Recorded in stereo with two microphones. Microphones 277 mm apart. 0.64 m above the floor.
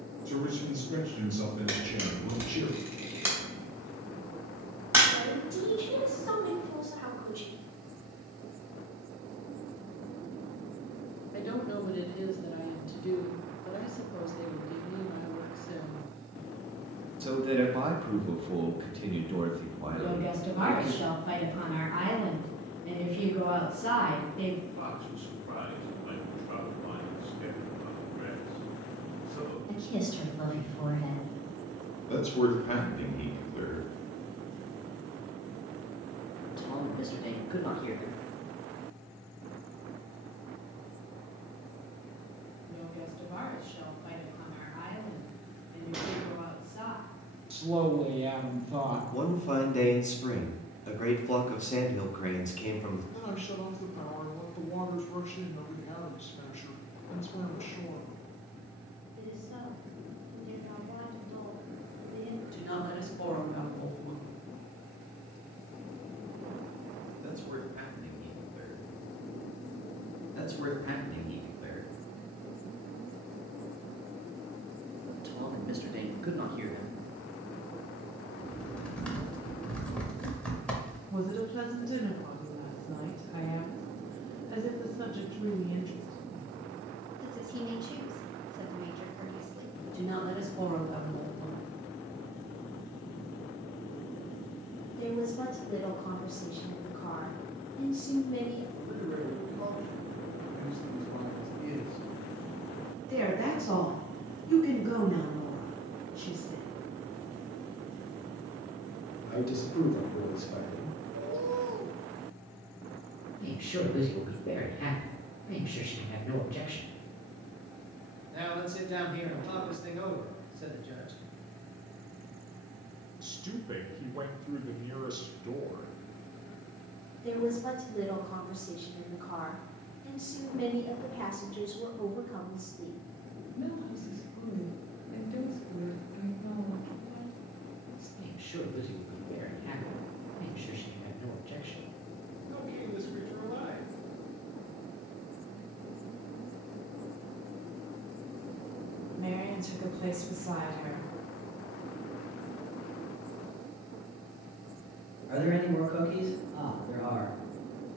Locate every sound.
0.2 s a man speaking: 30° right (ahead or behind), 1.1 m
1.7 s a camera shutter: 10° right (ahead or behind), 0.9 m
5.1 s a woman speaking: 10° right (ahead or behind), 1.9 m
11.3 s a woman speaking: 30° left (ahead or behind), 0.7 m
17.2 s a man speaking: 20° right (ahead or behind), 0.5 m
19.9 s a woman speaking: 35° left (ahead or behind), 1.6 m
24.6 s a man speaking: 45° right (ahead or behind), 1.3 m
29.7 s a woman speaking: 15° left (ahead or behind), 0.9 m
32.1 s a man speaking: 25° left (ahead or behind), 0.7 m
36.4 s a man speaking: 15° left (ahead or behind), 0.9 m
42.7 s a woman speaking: 20° left (ahead or behind), 1.9 m
45.9 s a gunshot: centre (ahead or behind), 0.5 m
47.5 s a woman speaking: 20° right (ahead or behind), 0.9 m
49.1 s a man speaking: 25° left (ahead or behind), 0.7 m
53.1 s a woman speaking: 25° left (ahead or behind), 0.7 m
59.2 s a woman speaking: 25° right (ahead or behind), 1.7 m
62.4 s a woman speaking: 40° left (ahead or behind), 1.0 m
67.2 s a man speaking: 25° right (ahead or behind), 1.0 m
70.3 s a man speaking: 55° left (ahead or behind), 0.9 m
75.1 s a man speaking: 35° right (ahead or behind), 0.6 m
78.4 s typing on a keyboard: 5° left (ahead or behind), 0.7 m
81.1 s a woman speaking: 15° right (ahead or behind), 0.7 m
87.2 s a woman speaking: 15° right (ahead or behind), 0.8 m
89.8 s a woman speaking: 15° right (ahead or behind), 1.2 m
95.0 s a woman speaking: 15° left (ahead or behind), 0.8 m
98.7 s a man speaking: 50° right (ahead or behind), 1.5 m
103.1 s a woman speaking: 10° right (ahead or behind), 1.8 m
109.3 s a man speaking: 35° left (ahead or behind), 0.8 m
111.1 s a bird: 70° right (ahead or behind), 0.6 m
113.4 s a man speaking: 30° left (ahead or behind), 0.9 m
118.3 s a man speaking: 15° right (ahead or behind), 1.3 m
123.2 s a man speaking: 15° right (ahead or behind), 0.5 m
127.2 s a woman speaking: 5° left (ahead or behind), 1.8 m
133.5 s a woman speaking: 30° left (ahead or behind), 0.9 m
138.2 s a man speaking: 25° left (ahead or behind), 0.7 m
142.5 s a man speaking: 40° right (ahead or behind), 0.8 m
149.2 s a woman speaking: 15° right (ahead or behind), 1.1 m
155.3 s a man speaking: 5° right (ahead or behind), 2.0 m